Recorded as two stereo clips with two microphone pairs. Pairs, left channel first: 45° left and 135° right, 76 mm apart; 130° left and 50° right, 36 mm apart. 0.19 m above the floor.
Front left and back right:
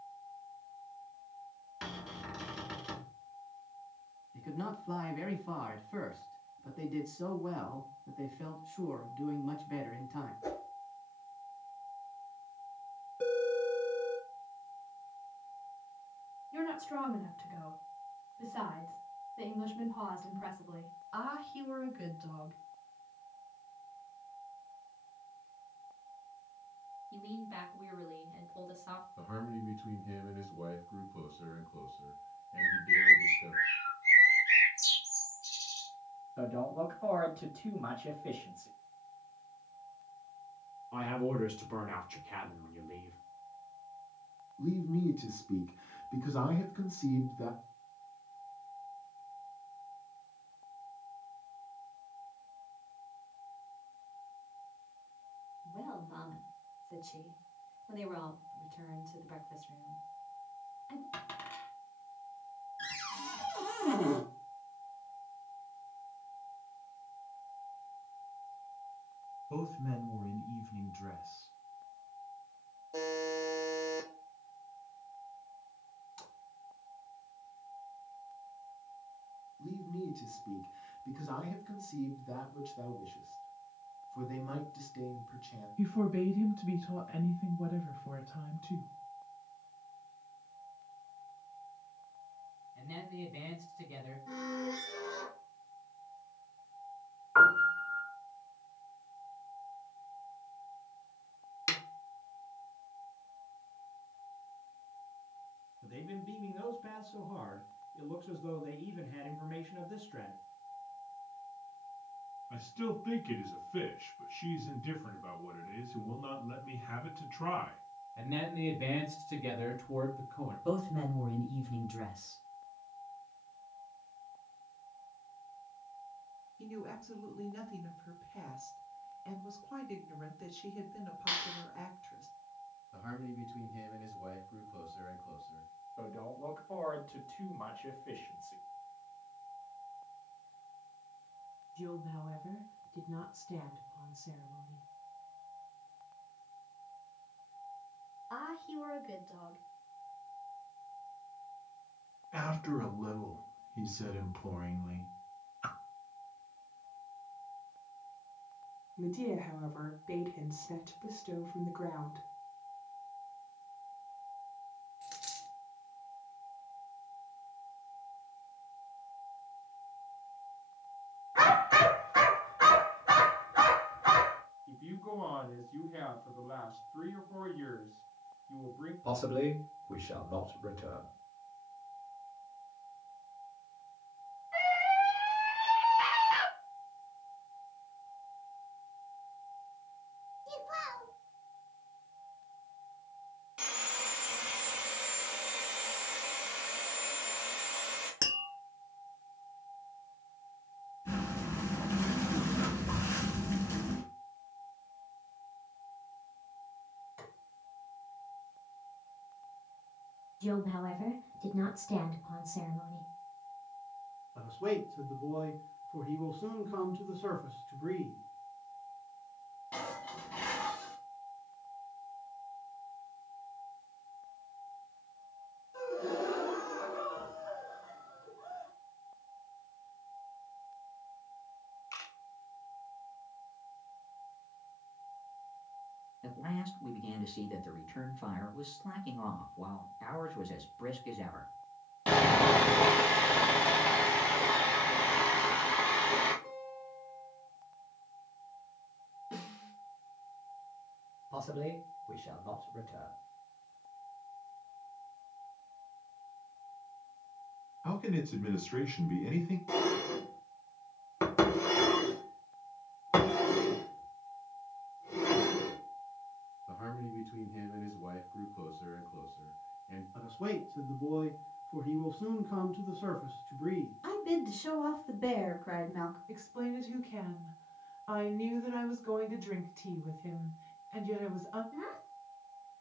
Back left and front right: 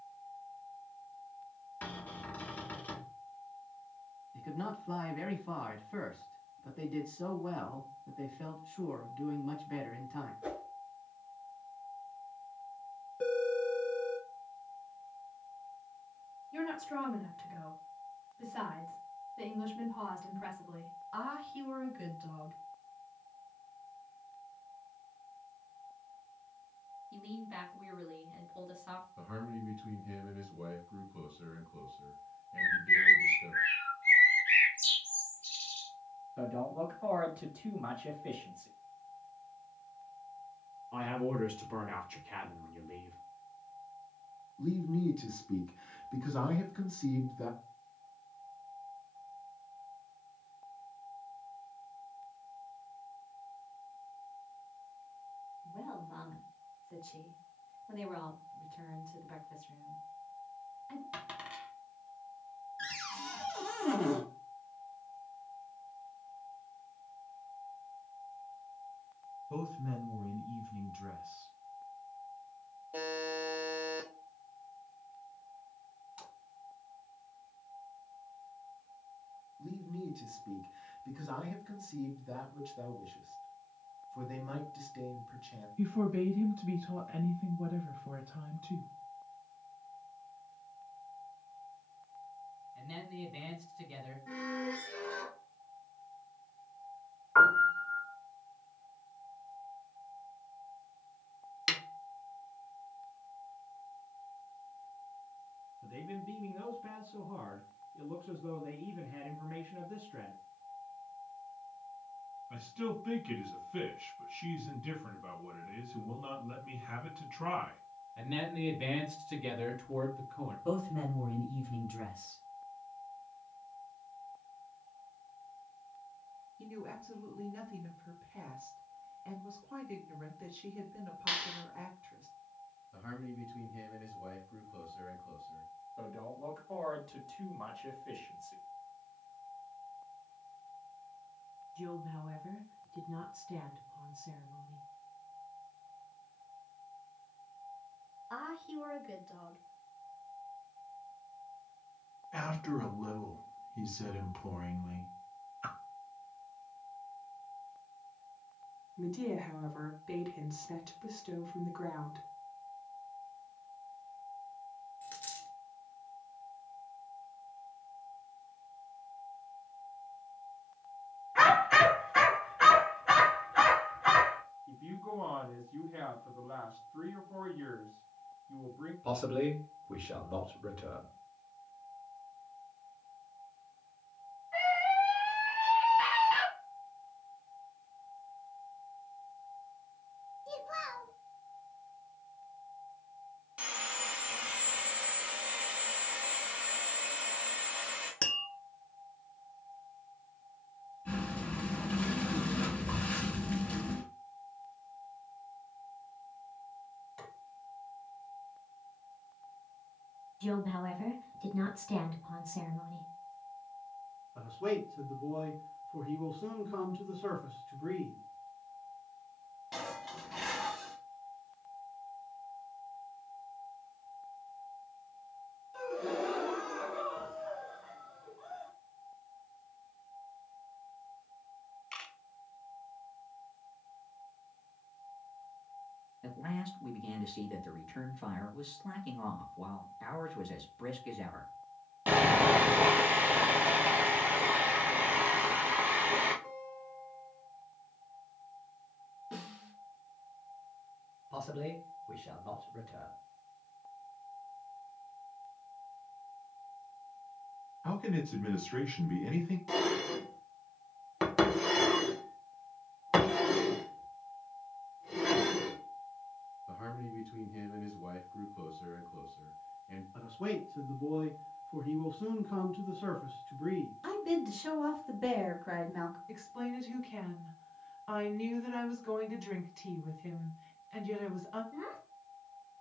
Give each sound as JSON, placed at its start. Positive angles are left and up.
{"t": 1.8, "sound": "a cupboard door", "azimuth_deg": 140, "distance_m": 1.0}
{"t": 4.3, "sound": "a man speaking", "azimuth_deg": 120, "distance_m": 1.2}
{"t": 10.4, "sound": "a whoosh", "azimuth_deg": 5, "distance_m": 0.7}
{"t": 13.2, "sound": "a phone ringing", "azimuth_deg": 100, "distance_m": 0.6}
{"t": 16.5, "sound": "a woman speaking", "azimuth_deg": -155, "distance_m": 1.4}
{"t": 21.1, "sound": "a woman speaking", "azimuth_deg": -60, "distance_m": 2.0}
{"t": 27.1, "sound": "a woman speaking", "azimuth_deg": -95, "distance_m": 1.5}
{"t": 29.2, "sound": "a man speaking", "azimuth_deg": -90, "distance_m": 1.8}
{"t": 32.6, "sound": "a bird", "azimuth_deg": 90, "distance_m": 1.0}
{"t": 36.4, "sound": "a man speaking", "azimuth_deg": -70, "distance_m": 2.0}
{"t": 40.9, "sound": "a man speaking", "azimuth_deg": -70, "distance_m": 1.6}
{"t": 44.6, "sound": "a man speaking", "azimuth_deg": 80, "distance_m": 1.2}
{"t": 55.6, "sound": "a woman speaking", "azimuth_deg": 130, "distance_m": 1.7}
{"t": 61.1, "sound": "a dropped coin", "azimuth_deg": -10, "distance_m": 0.9}
{"t": 62.8, "sound": "a cupboard door", "azimuth_deg": 90, "distance_m": 1.3}
{"t": 69.5, "sound": "a man speaking", "azimuth_deg": -85, "distance_m": 2.0}
{"t": 72.9, "sound": "a buzzer", "azimuth_deg": -90, "distance_m": 0.8}
{"t": 76.2, "sound": "a splash", "azimuth_deg": -25, "distance_m": 1.8}
{"t": 79.6, "sound": "a man speaking", "azimuth_deg": -20, "distance_m": 1.0}
{"t": 85.8, "sound": "a woman speaking", "azimuth_deg": -70, "distance_m": 2.0}
{"t": 92.8, "sound": "a man speaking", "azimuth_deg": -115, "distance_m": 1.6}
{"t": 94.3, "sound": "a squeak", "azimuth_deg": 75, "distance_m": 0.6}
{"t": 97.3, "sound": "a piano", "azimuth_deg": 140, "distance_m": 1.3}
{"t": 101.7, "sound": "a snare drum", "azimuth_deg": 20, "distance_m": 0.6}
{"t": 105.8, "sound": "a man speaking", "azimuth_deg": -50, "distance_m": 2.0}
{"t": 112.5, "sound": "a man speaking", "azimuth_deg": 0, "distance_m": 1.5}
{"t": 118.2, "sound": "a man speaking", "azimuth_deg": -110, "distance_m": 1.8}
{"t": 120.7, "sound": "a man speaking", "azimuth_deg": 135, "distance_m": 1.5}
{"t": 126.6, "sound": "a woman speaking", "azimuth_deg": -40, "distance_m": 1.6}
{"t": 131.3, "sound": "a clap", "azimuth_deg": -85, "distance_m": 1.0}
{"t": 132.9, "sound": "a man speaking", "azimuth_deg": 155, "distance_m": 1.4}
{"t": 136.0, "sound": "a man speaking", "azimuth_deg": 40, "distance_m": 1.2}
{"t": 141.8, "sound": "a woman speaking", "azimuth_deg": -100, "distance_m": 2.5}
{"t": 148.3, "sound": "a woman speaking", "azimuth_deg": -80, "distance_m": 1.0}
{"t": 152.3, "sound": "a man speaking", "azimuth_deg": 170, "distance_m": 1.1}
{"t": 155.6, "sound": "a whoosh", "azimuth_deg": -25, "distance_m": 0.6}
{"t": 159.0, "sound": "a woman speaking", "azimuth_deg": 25, "distance_m": 1.2}
{"t": 165.0, "sound": "a dropped coin", "azimuth_deg": 150, "distance_m": 1.0}
{"t": 171.3, "sound": "a dog barking", "azimuth_deg": -130, "distance_m": 0.8}
{"t": 174.7, "sound": "a woman speaking", "azimuth_deg": -35, "distance_m": 1.7}
{"t": 179.0, "sound": "a man speaking", "azimuth_deg": -110, "distance_m": 1.6}
{"t": 184.5, "sound": "a scream", "azimuth_deg": 130, "distance_m": 1.8}
{"t": 190.5, "sound": "a child speaking", "azimuth_deg": 140, "distance_m": 0.6}
{"t": 193.6, "sound": "sawing", "azimuth_deg": -65, "distance_m": 1.2}
{"t": 198.2, "sound": "tapping", "azimuth_deg": 180, "distance_m": 0.5}
{"t": 201.1, "sound": "breathing", "azimuth_deg": 90, "distance_m": 1.4}
{"t": 207.2, "sound": "tapping", "azimuth_deg": -160, "distance_m": 1.4}
{"t": 210.4, "sound": "a woman speaking", "azimuth_deg": 55, "distance_m": 1.8}
{"t": 214.3, "sound": "a man speaking", "azimuth_deg": -175, "distance_m": 1.5}
{"t": 219.7, "sound": "dishes clattering", "azimuth_deg": 35, "distance_m": 0.8}
{"t": 225.7, "sound": "a gasp", "azimuth_deg": 40, "distance_m": 0.8}
{"t": 231.9, "sound": "a camera shutter", "azimuth_deg": 60, "distance_m": 0.5}
{"t": 236.2, "sound": "a man speaking", "azimuth_deg": 105, "distance_m": 1.0}
{"t": 242.1, "sound": "sawing", "azimuth_deg": -30, "distance_m": 1.2}
{"t": 246.4, "sound": "a guitar", "azimuth_deg": 140, "distance_m": 1.5}
{"t": 249.3, "sound": "a snare drum", "azimuth_deg": -100, "distance_m": 1.3}
{"t": 251.3, "sound": "a man speaking", "azimuth_deg": -140, "distance_m": 1.2}
{"t": 257.8, "sound": "a man speaking", "azimuth_deg": 105, "distance_m": 1.1}
{"t": 259.7, "sound": "dishes clattering", "azimuth_deg": 30, "distance_m": 0.8}
{"t": 266.7, "sound": "a man speaking", "azimuth_deg": 80, "distance_m": 1.3}
{"t": 270.1, "sound": "a man speaking", "azimuth_deg": 125, "distance_m": 1.3}
{"t": 274.0, "sound": "a woman speaking", "azimuth_deg": 20, "distance_m": 1.0}
{"t": 276.3, "sound": "a woman speaking", "azimuth_deg": -130, "distance_m": 1.2}
{"t": 281.7, "sound": "a child speaking", "azimuth_deg": -55, "distance_m": 1.4}